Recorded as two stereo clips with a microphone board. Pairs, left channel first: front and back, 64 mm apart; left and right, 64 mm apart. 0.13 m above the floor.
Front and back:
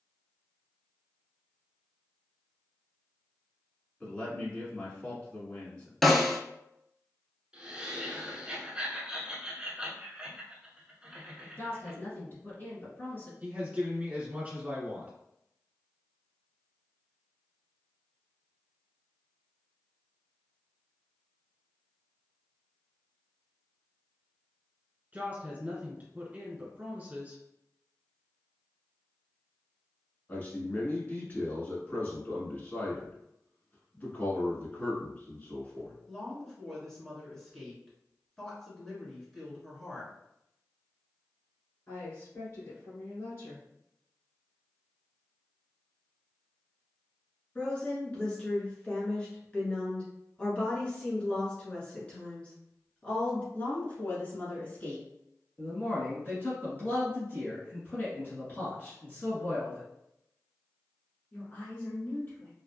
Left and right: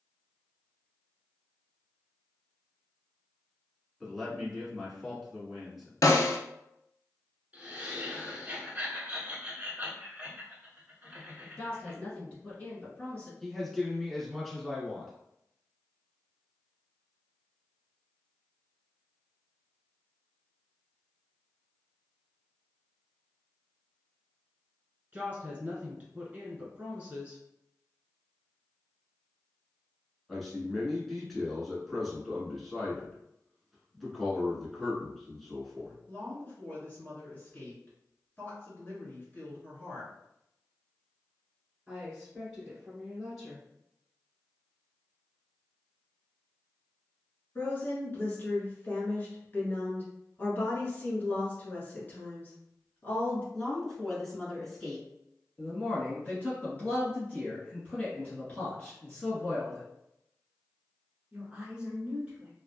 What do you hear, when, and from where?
4.0 s a man speaking: 5° left, 1.3 m
6.0 s a snare drum: 85° left, 0.5 m
7.5 s laughter: 125° right, 1.1 m
11.6 s a woman speaking: 35° left, 1.9 m
13.4 s a man speaking: 170° left, 1.3 m
25.1 s a woman speaking: 140° right, 1.4 m
30.3 s a man speaking: 5° left, 1.2 m
36.1 s a woman speaking: 75° left, 1.4 m
41.9 s a woman speaking: straight ahead, 1.8 m
47.5 s a woman speaking: 55° left, 1.3 m
53.5 s a woman speaking: 10° left, 1.2 m
55.6 s a man speaking: 40° left, 2.0 m
61.3 s a woman speaking: 25° right, 1.3 m